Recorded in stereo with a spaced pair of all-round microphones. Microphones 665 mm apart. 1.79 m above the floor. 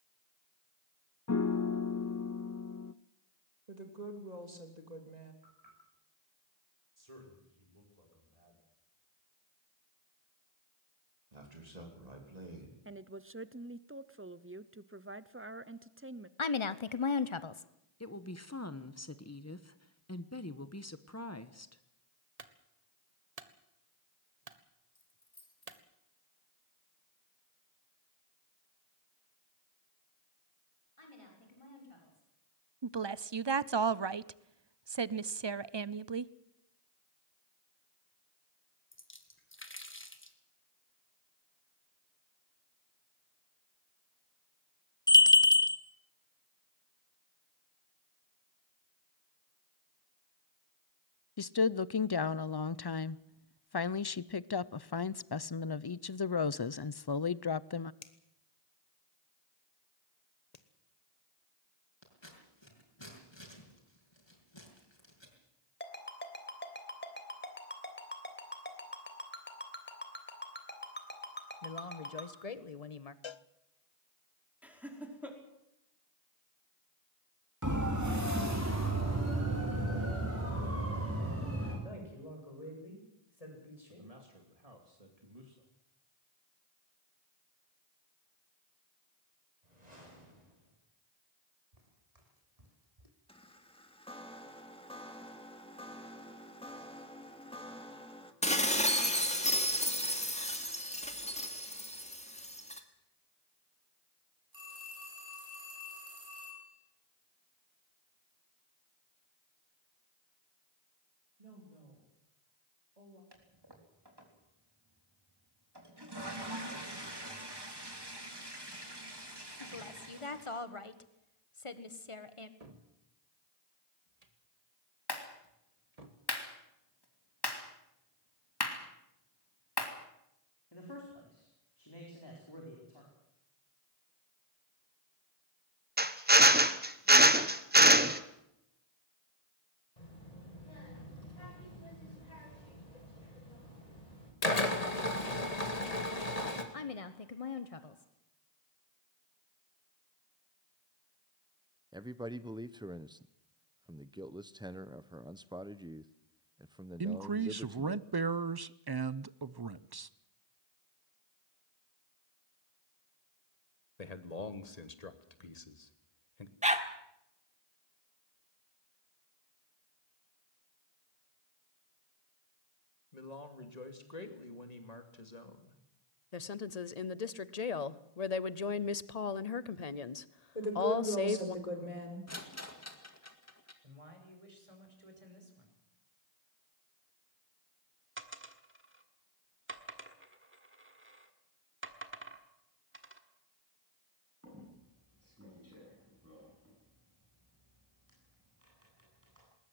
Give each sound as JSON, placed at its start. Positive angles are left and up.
{"t": 1.3, "sound": "a piano", "side_deg": 30, "distance_m": 0.5}
{"t": 3.7, "sound": "a woman speaking", "side_deg": -85, "distance_m": 3.5}
{"t": 5.4, "sound": "knocking", "side_deg": -60, "distance_m": 9.0}
{"t": 7.0, "sound": "a man speaking", "side_deg": -65, "distance_m": 6.0}
{"t": 11.3, "sound": "a man speaking", "side_deg": -75, "distance_m": 3.5}
{"t": 12.8, "sound": "a woman speaking", "side_deg": -20, "distance_m": 0.8}
{"t": 16.4, "sound": "a woman speaking", "side_deg": 45, "distance_m": 0.8}
{"t": 18.0, "sound": "a woman speaking", "side_deg": 25, "distance_m": 1.2}
{"t": 22.4, "sound": "a clunk", "side_deg": -65, "distance_m": 1.3}
{"t": 24.9, "sound": "keys jangling", "side_deg": 35, "distance_m": 3.0}
{"t": 31.0, "sound": "a woman speaking", "side_deg": 50, "distance_m": 6.5}
{"t": 32.8, "sound": "a woman speaking", "side_deg": -40, "distance_m": 0.6}
{"t": 38.9, "sound": "a splash", "side_deg": 20, "distance_m": 1.8}
{"t": 45.1, "sound": "a bell", "side_deg": 5, "distance_m": 0.7}
{"t": 51.4, "sound": "a woman speaking", "side_deg": 40, "distance_m": 0.6}
{"t": 58.0, "sound": "a finger snap", "side_deg": 70, "distance_m": 1.4}
{"t": 62.0, "sound": "scissors", "side_deg": 40, "distance_m": 5.5}
{"t": 65.8, "sound": "a ringtone", "side_deg": 15, "distance_m": 3.0}
{"t": 71.6, "sound": "a man speaking", "side_deg": 65, "distance_m": 1.3}
{"t": 73.2, "sound": "a cowbell", "side_deg": 45, "distance_m": 0.6}
{"t": 74.6, "sound": "laughter", "side_deg": 0, "distance_m": 5.0}
{"t": 77.6, "sound": "a siren", "side_deg": -25, "distance_m": 2.0}
{"t": 81.8, "sound": "a man speaking", "side_deg": 60, "distance_m": 8.5}
{"t": 83.9, "sound": "a man speaking", "side_deg": -65, "distance_m": 3.0}
{"t": 89.6, "sound": "a whoosh", "side_deg": -80, "distance_m": 6.5}
{"t": 91.7, "sound": "footsteps", "side_deg": -65, "distance_m": 4.5}
{"t": 93.3, "sound": "a chime", "side_deg": 10, "distance_m": 1.7}
{"t": 98.4, "sound": "dishes clattering", "side_deg": 10, "distance_m": 1.9}
{"t": 104.5, "sound": "a phone ringing", "side_deg": -30, "distance_m": 10.0}
{"t": 111.4, "sound": "a woman speaking", "side_deg": -75, "distance_m": 4.5}
{"t": 113.3, "sound": "a toilet flushing", "side_deg": -35, "distance_m": 3.5}
{"t": 119.6, "sound": "a woman speaking", "side_deg": 50, "distance_m": 1.6}
{"t": 122.6, "sound": "a cupboard door", "side_deg": -65, "distance_m": 2.0}
{"t": 125.1, "sound": "a clap", "side_deg": 35, "distance_m": 2.5}
{"t": 130.7, "sound": "a man speaking", "side_deg": 35, "distance_m": 4.5}
{"t": 136.0, "sound": "a drill", "side_deg": -15, "distance_m": 1.1}
{"t": 140.0, "sound": "a child speaking", "side_deg": 80, "distance_m": 7.0}
{"t": 144.4, "sound": "a drill", "side_deg": 65, "distance_m": 2.5}
{"t": 146.7, "sound": "a woman speaking", "side_deg": 55, "distance_m": 1.1}
{"t": 151.9, "sound": "a man speaking", "side_deg": -5, "distance_m": 0.7}
{"t": 157.0, "sound": "a man speaking", "side_deg": -35, "distance_m": 0.7}
{"t": 164.0, "sound": "a man speaking", "side_deg": 70, "distance_m": 1.5}
{"t": 166.6, "sound": "a dog barking", "side_deg": -10, "distance_m": 1.4}
{"t": 173.1, "sound": "a man speaking", "side_deg": 75, "distance_m": 2.5}
{"t": 176.3, "sound": "a woman speaking", "side_deg": 70, "distance_m": 1.0}
{"t": 180.6, "sound": "a woman speaking", "side_deg": 75, "distance_m": 5.0}
{"t": 182.3, "sound": "a rattle", "side_deg": 25, "distance_m": 2.0}
{"t": 183.8, "sound": "a man speaking", "side_deg": -55, "distance_m": 5.5}
{"t": 188.2, "sound": "a dropped coin", "side_deg": -20, "distance_m": 1.5}
{"t": 194.4, "sound": "a squeak", "side_deg": -20, "distance_m": 9.5}